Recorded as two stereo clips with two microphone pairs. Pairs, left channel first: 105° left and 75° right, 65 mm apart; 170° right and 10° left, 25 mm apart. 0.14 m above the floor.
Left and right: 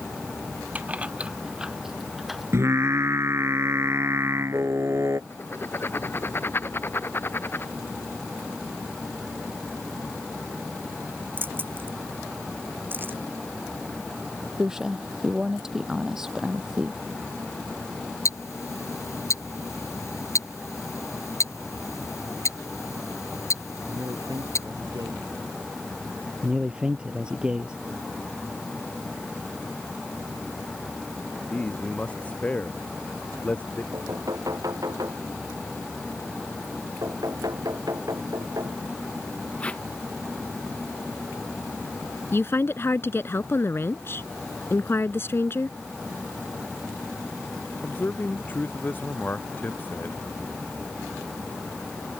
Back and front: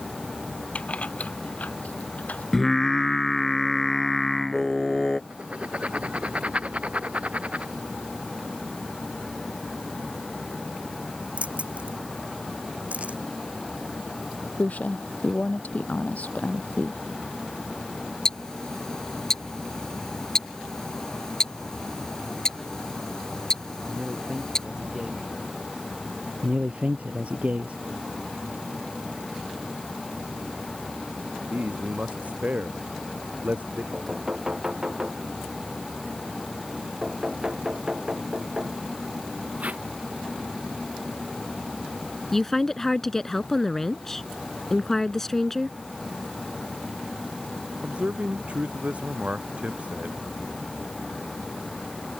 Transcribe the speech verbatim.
Fuchsia, you wanted to be honest, but I'm a thief. He nearly fainted as he gazed. These we must spare. Let's dig. You find it hard to get help on the ranch? Inquired the stranger. Observing the truth of his remark, Tim said,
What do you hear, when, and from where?
0.8 s keys jangling: 140° right; by 2.4 s 165° right
2.5 s singing: 100° right
5.3 s writing: 50° left
11.4 s keys jangling: 15° right
14.6 s a woman speaking: 155° right
18.2 s ticking: 130° left
23.9 s a man speaking: 45° right
26.4 s a man speaking: straight ahead
31.4 s a man speaking: 35° left
33.9 s knocking: 50° right
39.6 s tape being pulled: 35° left
42.3 s a woman speaking: 125° left
47.8 s a man speaking: 45° left